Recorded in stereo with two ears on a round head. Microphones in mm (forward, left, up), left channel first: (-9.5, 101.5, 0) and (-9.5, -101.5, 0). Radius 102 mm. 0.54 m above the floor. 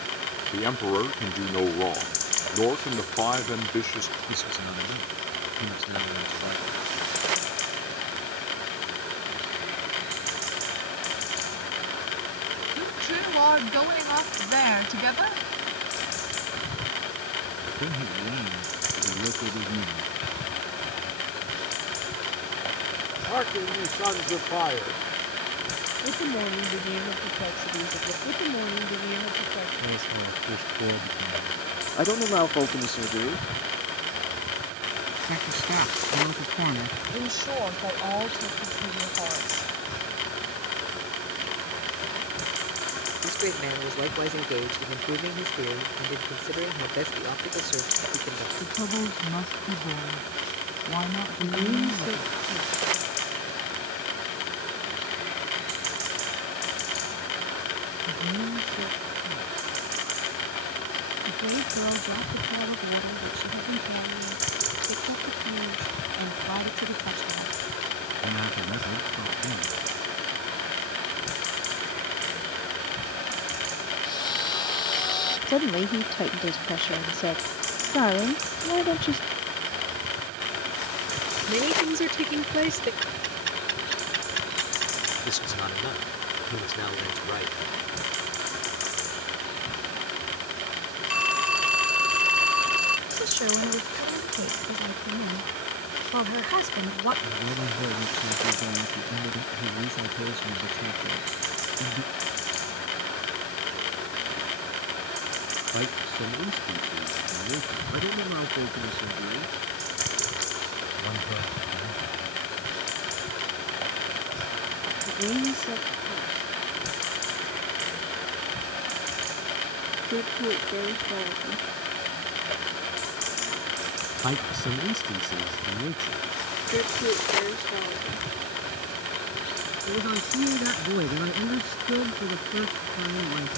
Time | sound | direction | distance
0.5 | a man speaking | 15° left (ahead or behind) | ?
4.3 | a man speaking | 80° right | ?
12.8 | a woman speaking | 65° right (ahead or behind) | ?
17.8 | a man speaking | 45° right (ahead or behind) | ?
23.3 | a man speaking | 10° left (ahead or behind) | ?
26.0 | a woman speaking | 40° left (ahead or behind) | ?
28.2 | a woman speaking | 50° left (ahead or behind) | ?
29.8 | a man speaking | 70° right (ahead or behind) | ?
31.9 | a man speaking | 25° left (ahead or behind) | ?
35.3 | a man speaking | 50° right (ahead or behind) | ?
37.1 | a woman speaking | 20° right (ahead or behind) | ?
43.2 | a man speaking | 45° right (ahead or behind) | ?
48.6 | a woman speaking | 25° left (ahead or behind) | ?
51.4 | a woman speaking | 5° right (ahead or behind) | ?
58.1 | a woman speaking | 55° right (ahead or behind) | ?
61.3 | a woman speaking | 85° right | ?
68.2 | a man speaking | 65° right (ahead or behind) | ?
74.0 | hammering | 20° left (ahead or behind) | ?
75.5 | a woman speaking | 20° left (ahead or behind) | ?
81.5 | a woman speaking | 40° right (ahead or behind) | ?
83.0 | ticking | 55° right (ahead or behind) | ?
85.2 | a man speaking | 55° left (ahead or behind) | ?
91.1 | a phone ringing | 5° right (ahead or behind) | ?
93.1 | a woman speaking | 70° right (ahead or behind) | ?
97.2 | a man speaking | 45° right (ahead or behind) | ?
105.7 | a man speaking | 55° right (ahead or behind) | ?
107.9 | a man speaking | 80° right | ?
111.0 | a man speaking | 65° left (ahead or behind) | ?
115.1 | a woman speaking | 5° right (ahead or behind) | ?
120.1 | a woman speaking | 25° right (ahead or behind) | ?
124.2 | a man speaking | 20° right (ahead or behind) | ?
126.7 | a woman speaking | 45° left (ahead or behind) | ?
129.9 | a man speaking | 55° right (ahead or behind) | ?